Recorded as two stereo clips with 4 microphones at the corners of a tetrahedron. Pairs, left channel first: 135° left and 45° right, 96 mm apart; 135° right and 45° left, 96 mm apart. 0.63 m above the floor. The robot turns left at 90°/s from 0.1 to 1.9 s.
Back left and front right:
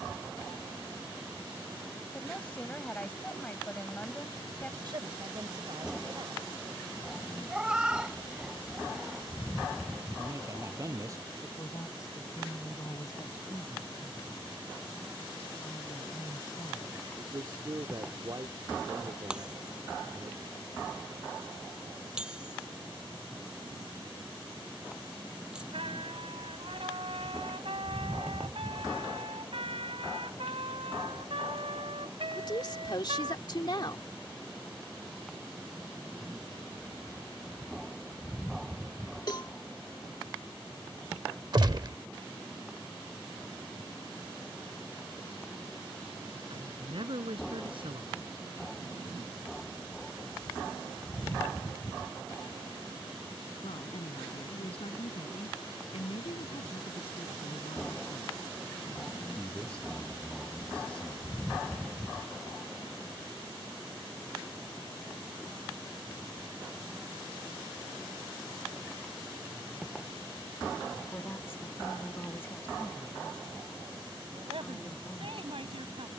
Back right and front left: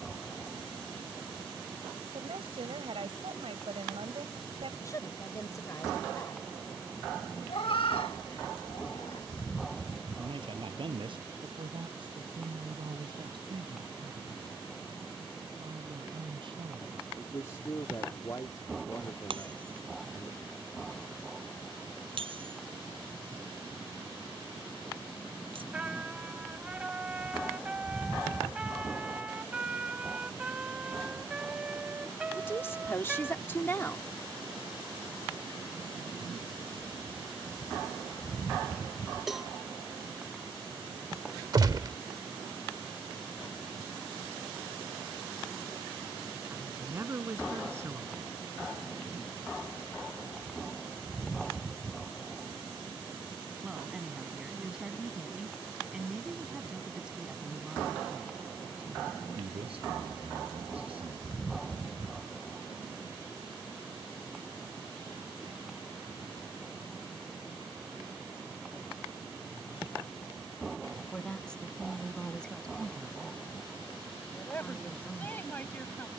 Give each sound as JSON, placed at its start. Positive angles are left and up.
{"t": 2.1, "sound": "a woman speaking", "azimuth_deg": 60}
{"t": 4.8, "sound": "a woman speaking", "azimuth_deg": -80}
{"t": 7.5, "sound": "a cat meowing", "azimuth_deg": -125}
{"t": 10.2, "sound": "a man speaking", "azimuth_deg": 10}
{"t": 11.6, "sound": "a woman speaking", "azimuth_deg": 80}
{"t": 17.2, "sound": "a man speaking", "azimuth_deg": -80}
{"t": 19.3, "sound": "breaking glass", "azimuth_deg": 35}
{"t": 25.7, "sound": "a trumpet", "azimuth_deg": -35}
{"t": 32.4, "sound": "a woman speaking", "azimuth_deg": 160}
{"t": 39.3, "sound": "a cowbell", "azimuth_deg": 130}
{"t": 41.5, "sound": "a gunshot", "azimuth_deg": -5}
{"t": 46.5, "sound": "a man speaking", "azimuth_deg": -20}
{"t": 53.6, "sound": "a woman speaking", "azimuth_deg": 125}
{"t": 59.3, "sound": "a man speaking", "azimuth_deg": 55}
{"t": 71.1, "sound": "a woman speaking", "azimuth_deg": 155}
{"t": 74.3, "sound": "a woman speaking", "azimuth_deg": -65}